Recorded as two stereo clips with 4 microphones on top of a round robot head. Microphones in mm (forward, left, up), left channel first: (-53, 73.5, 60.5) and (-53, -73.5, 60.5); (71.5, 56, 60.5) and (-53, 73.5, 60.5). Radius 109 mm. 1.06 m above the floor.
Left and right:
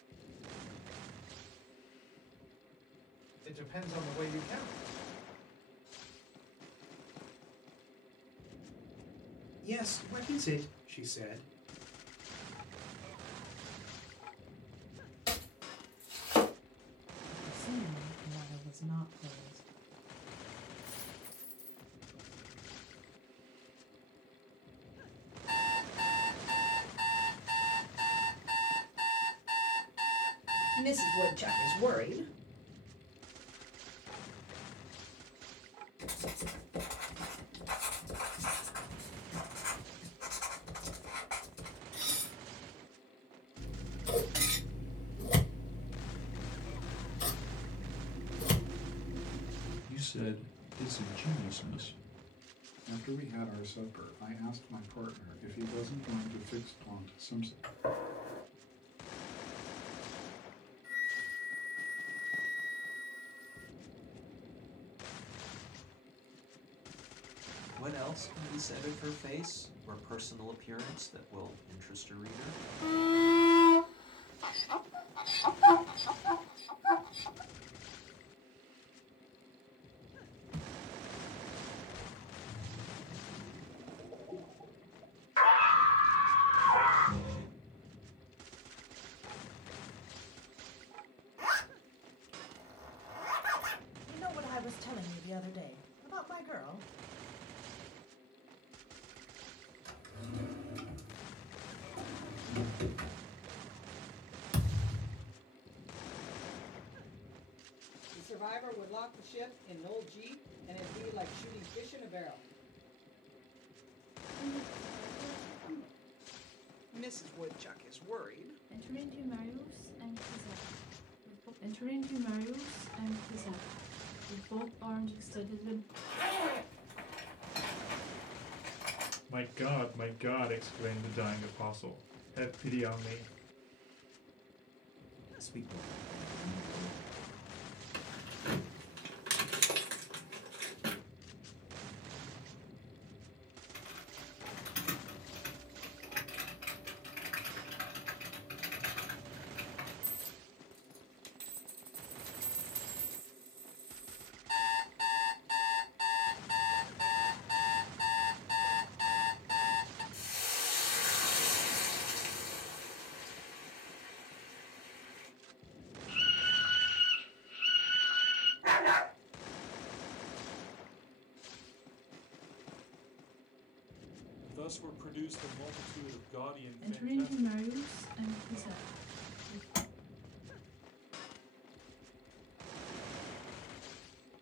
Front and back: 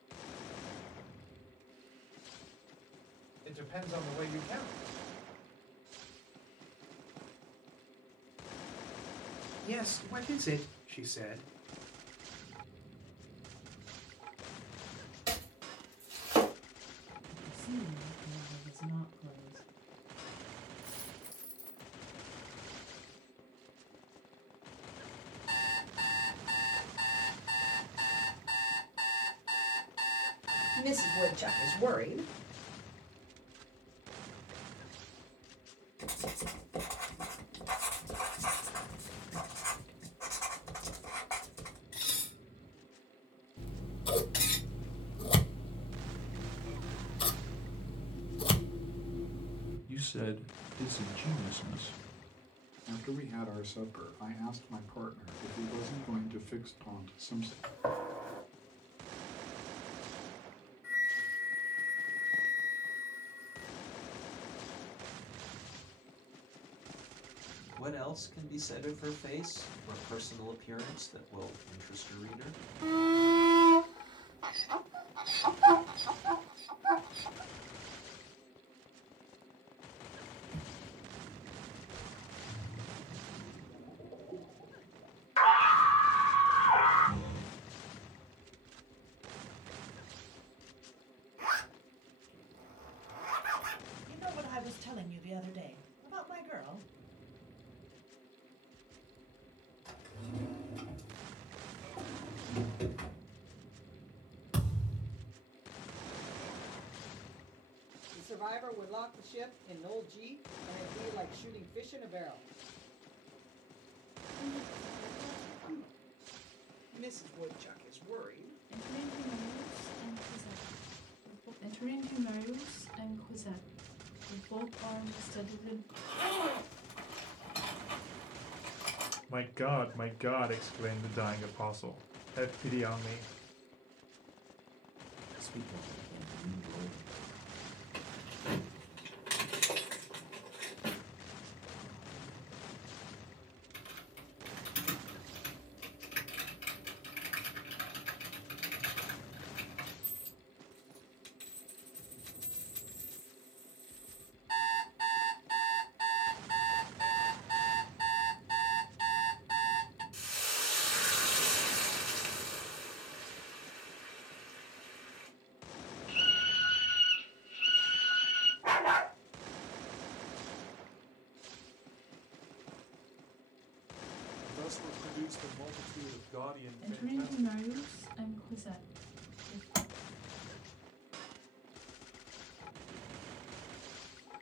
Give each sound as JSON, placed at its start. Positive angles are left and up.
{"t": 3.5, "sound": "a woman speaking", "azimuth_deg": 30, "distance_m": 1.7}
{"t": 9.6, "sound": "a man speaking", "azimuth_deg": 70, "distance_m": 1.1}
{"t": 15.3, "sound": "chopping", "azimuth_deg": 135, "distance_m": 0.9}
{"t": 17.3, "sound": "a woman speaking", "azimuth_deg": -145, "distance_m": 0.7}
{"t": 20.8, "sound": "a dropped coin", "azimuth_deg": 50, "distance_m": 1.9}
{"t": 25.5, "sound": "an alarm clock", "azimuth_deg": 45, "distance_m": 1.5}
{"t": 30.8, "sound": "a woman speaking", "azimuth_deg": 110, "distance_m": 1.0}
{"t": 36.0, "sound": "writing", "azimuth_deg": 60, "distance_m": 1.3}
{"t": 41.9, "sound": "dishes clattering", "azimuth_deg": -15, "distance_m": 1.0}
{"t": 43.6, "sound": "scissors", "azimuth_deg": 40, "distance_m": 0.5}
{"t": 49.9, "sound": "a man speaking", "azimuth_deg": 65, "distance_m": 0.9}
{"t": 52.9, "sound": "a man speaking", "azimuth_deg": 75, "distance_m": 1.4}
{"t": 57.6, "sound": "a gunshot", "azimuth_deg": 75, "distance_m": 1.5}
{"t": 60.8, "sound": "a flute", "azimuth_deg": 65, "distance_m": 1.7}
{"t": 67.8, "sound": "a man speaking", "azimuth_deg": -40, "distance_m": 0.9}
{"t": 72.8, "sound": "a shout", "azimuth_deg": 135, "distance_m": 0.5}
{"t": 77.5, "sound": "a thud", "azimuth_deg": -70, "distance_m": 0.6}
{"t": 82.5, "sound": "a splash", "azimuth_deg": -20, "distance_m": 0.7}
{"t": 85.4, "sound": "a scream", "azimuth_deg": 30, "distance_m": 1.6}
{"t": 91.4, "sound": "a zipper", "azimuth_deg": -160, "distance_m": 0.9}
{"t": 94.1, "sound": "a woman speaking", "azimuth_deg": 150, "distance_m": 0.8}
{"t": 99.8, "sound": "a drawer", "azimuth_deg": -100, "distance_m": 1.0}
{"t": 104.5, "sound": "a thud", "azimuth_deg": -100, "distance_m": 0.9}
{"t": 108.2, "sound": "a woman speaking", "azimuth_deg": 115, "distance_m": 0.8}
{"t": 114.4, "sound": "a woman speaking", "azimuth_deg": 40, "distance_m": 1.6}
{"t": 116.9, "sound": "a woman speaking", "azimuth_deg": 175, "distance_m": 0.8}
{"t": 118.7, "sound": "a woman speaking", "azimuth_deg": -10, "distance_m": 0.7}
{"t": 121.6, "sound": "a woman speaking", "azimuth_deg": -10, "distance_m": 0.9}
{"t": 125.9, "sound": "a zipper", "azimuth_deg": 30, "distance_m": 1.8}
{"t": 129.3, "sound": "a man speaking", "azimuth_deg": 60, "distance_m": 0.6}
{"t": 135.4, "sound": "a man speaking", "azimuth_deg": 125, "distance_m": 0.8}
{"t": 137.9, "sound": "keys jangling", "azimuth_deg": -85, "distance_m": 1.1}
{"t": 143.7, "sound": "typing on a keyboard", "azimuth_deg": 5, "distance_m": 1.4}
{"t": 150.0, "sound": "a dropped coin", "azimuth_deg": -75, "distance_m": 1.5}
{"t": 154.5, "sound": "an alarm clock", "azimuth_deg": -125, "distance_m": 0.8}
{"t": 160.1, "sound": "frying", "azimuth_deg": 75, "distance_m": 1.8}
{"t": 166.1, "sound": "a scream", "azimuth_deg": 5, "distance_m": 1.4}
{"t": 168.6, "sound": "a dog barking", "azimuth_deg": -85, "distance_m": 1.3}
{"t": 174.4, "sound": "a man speaking", "azimuth_deg": 115, "distance_m": 0.9}
{"t": 176.8, "sound": "a woman speaking", "azimuth_deg": -85, "distance_m": 1.3}
{"t": 179.8, "sound": "tapping", "azimuth_deg": 55, "distance_m": 1.6}